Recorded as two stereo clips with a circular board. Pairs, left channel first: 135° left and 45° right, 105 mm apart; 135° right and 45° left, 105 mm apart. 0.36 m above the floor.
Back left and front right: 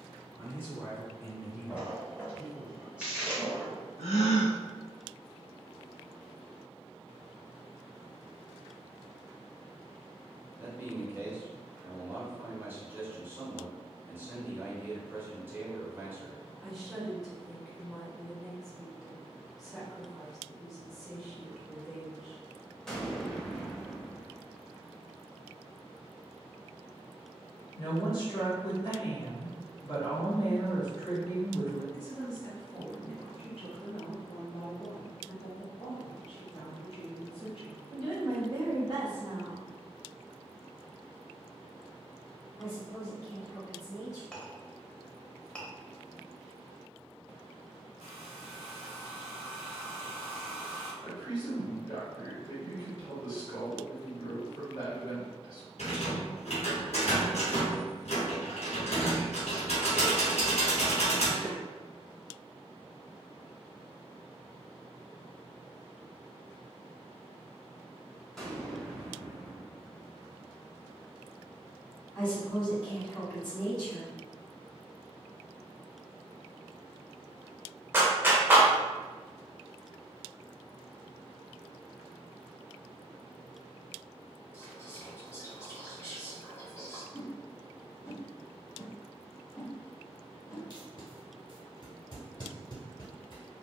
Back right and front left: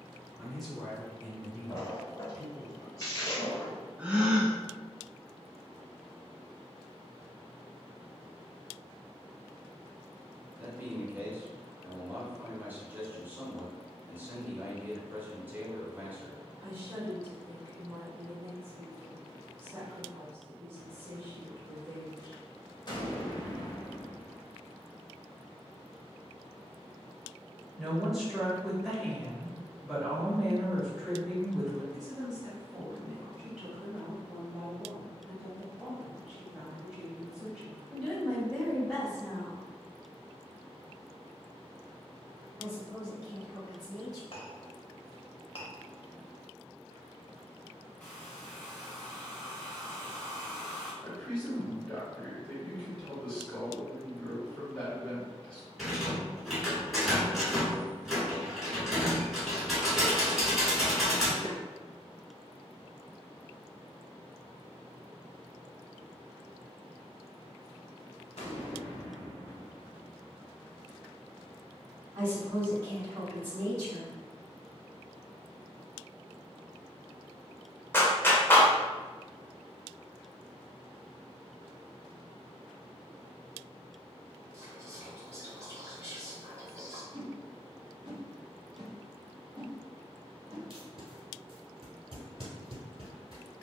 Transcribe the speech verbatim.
On his arrival in Medina, that being the case, I will modify my suggestion somewhat and send the idea to President Taylor of Vassar. I shudder to think it might be an insignificant sacrifice to his insatiate revenge. No one struck with the hand, but all manner of tripping with it. Is it a step forward now? She took her out one by one, and at the bottom she found Jane and Suchi. I'm doing my very best now. I suppose it can't help its nature. I presume, Doctor, that you can tell the skull opening growth from that event. I suppose it can't help its nature.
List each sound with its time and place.
0.4 s a man speaking: 145° left, 1.5 m; by 2.7 s 15° right, 1.7 m
1.7 s a splash: 115° right, 1.1 m
4.0 s a gasp: 125° left, 0.5 m
10.6 s a man speaking: straight ahead, 0.8 m
16.6 s a woman speaking: 50° left, 1.1 m
22.9 s an explosion: 140° right, 0.7 m
27.8 s a woman speaking: 130° left, 1.3 m
31.9 s a woman speaking: 70° left, 1.8 m
33.4 s a woman speaking: 125° left, 1.5 m
37.9 s a woman speaking: 50° right, 1.2 m
42.6 s a woman speaking: straight behind, 1.5 m
44.3 s a clink: 145° right, 0.6 m
48.0 s a hair dryer: 55° right, 1.0 m
51.0 s a man speaking: 150° left, 1.7 m
55.8 s a rattle: 135° left, 1.4 m
61.4 s a snare drum: 75° left, 1.1 m
68.4 s an explosion: 135° right, 0.9 m
72.2 s a woman speaking: 90° left, 2.0 m
77.9 s a clap: 90° right, 0.7 m
84.5 s whispering: 85° left, 1.1 m
87.1 s a whoosh: 85° left, 1.9 m
90.7 s tape being pulled: 85° left, 1.4 m